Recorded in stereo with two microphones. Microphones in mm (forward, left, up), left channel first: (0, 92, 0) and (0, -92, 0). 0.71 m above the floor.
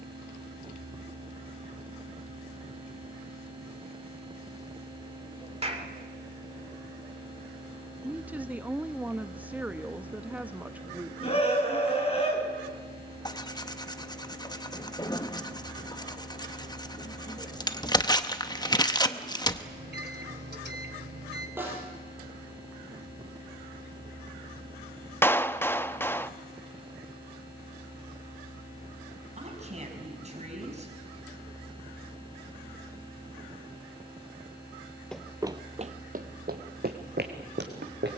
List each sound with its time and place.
5.6 s a clap: 35° right (ahead or behind), 2.5 m
8.0 s a woman speaking: 10° right (ahead or behind), 0.7 m
11.2 s a scream: 35° left (ahead or behind), 9 m
13.2 s tearing paper: 25° left (ahead or behind), 0.8 m
19.8 s a microwave: 75° right (ahead or behind), 2.5 m
21.6 s a snare drum: 15° right (ahead or behind), 8.5 m
25.2 s a clap: 10° left (ahead or behind), 0.6 m
29.4 s a woman speaking: 40° right (ahead or behind), 5 m
35.1 s running footsteps: 5° left (ahead or behind), 0.8 m; by 38.2 s 75° right (ahead or behind), 3 m